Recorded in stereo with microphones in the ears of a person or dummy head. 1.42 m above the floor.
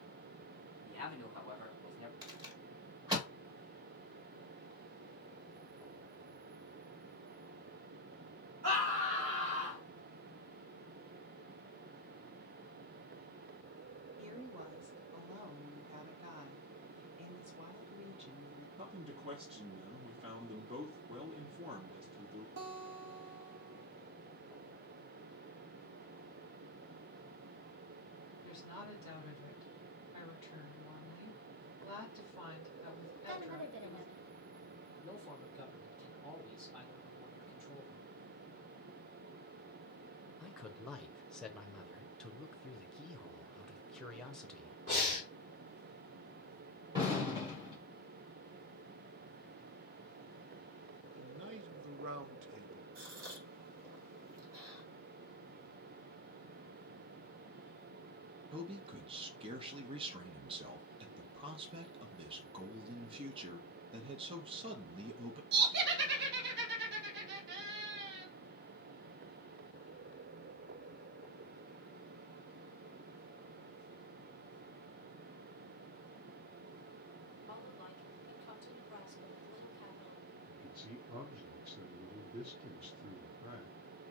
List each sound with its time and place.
0.9 s a man speaking: 70° right (ahead or behind), 1.8 m; by 2.1 s 25° right (ahead or behind), 1.4 m
2.2 s a rattle: 25° right (ahead or behind), 1.2 m
8.6 s a scream: 40° right (ahead or behind), 2 m
14.2 s a woman speaking: 30° right (ahead or behind), 1.0 m
18.8 s a man speaking: 35° right (ahead or behind), 0.9 m
22.6 s a guitar: 55° right (ahead or behind), 0.7 m
28.4 s a woman speaking: 30° right (ahead or behind), 2 m
33.1 s a woman speaking: 65° right (ahead or behind), 0.7 m
35.0 s a man speaking: 45° right (ahead or behind), 2 m
40.4 s a man speaking: 5° left (ahead or behind), 0.7 m
44.9 s breathing: 50° right (ahead or behind), 2 m
46.9 s an explosion: 20° right (ahead or behind), 1.4 m
51.1 s a man speaking: 65° right (ahead or behind), 0.7 m
53.0 s a gasp: 65° right (ahead or behind), 1.2 m
58.5 s a man speaking: 30° right (ahead or behind), 0.5 m
65.5 s laughter: 55° right (ahead or behind), 1.0 m
77.5 s a woman speaking: 55° right (ahead or behind), 2 m
80.5 s a man speaking: 30° right (ahead or behind), 0.9 m